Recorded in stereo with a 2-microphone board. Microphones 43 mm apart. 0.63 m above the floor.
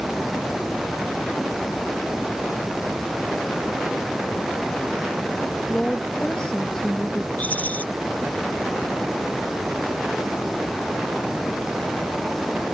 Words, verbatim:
Lord, listen to me.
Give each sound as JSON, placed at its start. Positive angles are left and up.
{"t": 5.7, "sound": "a woman speaking", "side_deg": 20}
{"t": 7.4, "sound": "a rattle", "side_deg": 35}